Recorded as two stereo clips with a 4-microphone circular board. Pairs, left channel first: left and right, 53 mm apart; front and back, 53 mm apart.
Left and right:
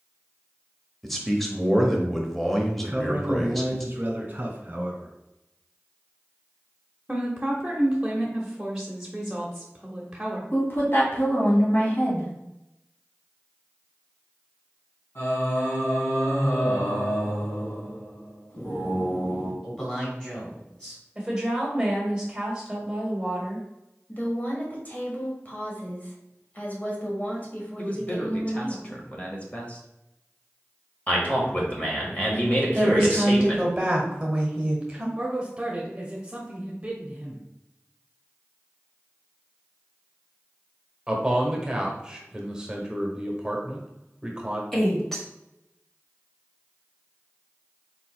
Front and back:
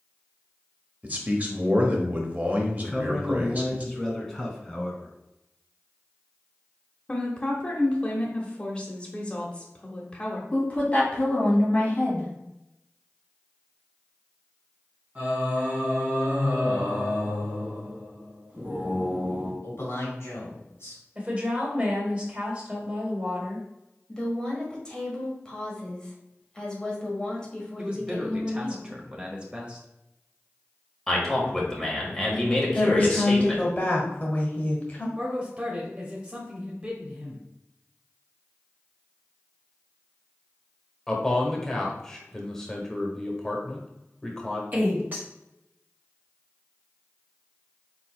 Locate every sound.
1.0 s a man speaking: 175° left, 0.9 m
2.8 s a man speaking: 75° right, 1.2 m
7.1 s a woman speaking: 25° right, 0.9 m
10.5 s a woman speaking: 60° left, 1.8 m
15.2 s singing: 120° left, 2 m
19.6 s a man speaking: 20° left, 2.5 m
21.1 s a woman speaking: 155° right, 1.7 m
24.1 s a woman speaking: 65° left, 1.4 m
27.8 s a man speaking: 125° left, 1.2 m
31.1 s a man speaking: 75° left, 1.5 m
32.7 s a woman speaking: 20° right, 1.2 m
35.2 s a man speaking: 135° right, 1.0 m
41.1 s a man speaking: 55° right, 1.0 m
44.7 s a woman speaking: 170° left, 1.4 m